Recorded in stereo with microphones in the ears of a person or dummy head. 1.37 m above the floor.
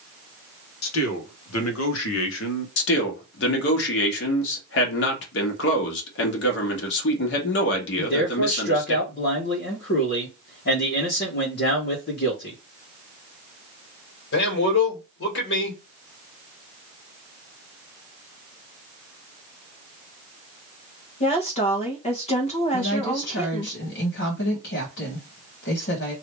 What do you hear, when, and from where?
0.8 s a man speaking: 70° left (ahead or behind), 1.6 m; by 2.7 s 65° left (ahead or behind), 1.0 m
2.8 s a man speaking: 55° left (ahead or behind), 1.6 m
8.0 s a man speaking: 55° left (ahead or behind), 1.4 m
14.3 s a man speaking: 60° left (ahead or behind), 1.8 m
21.2 s a woman speaking: 40° left (ahead or behind), 1.0 m
22.7 s a woman speaking: 65° left (ahead or behind), 1.6 m